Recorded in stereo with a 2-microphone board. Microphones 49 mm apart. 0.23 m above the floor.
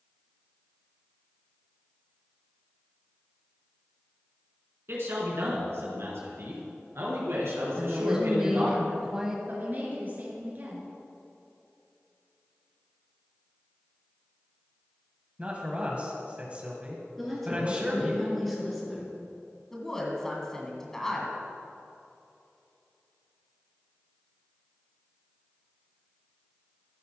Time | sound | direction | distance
4.9 | a man speaking | 60° right (ahead or behind) | 2.5 m
7.8 | a woman speaking | 15° right (ahead or behind) | 1.2 m
9.5 | a woman speaking | 45° right (ahead or behind) | 3.5 m
15.4 | a man speaking | 30° right (ahead or behind) | 1.6 m
17.2 | a woman speaking | centre (ahead or behind) | 3.5 m
19.7 | a woman speaking | 10° left (ahead or behind) | 2 m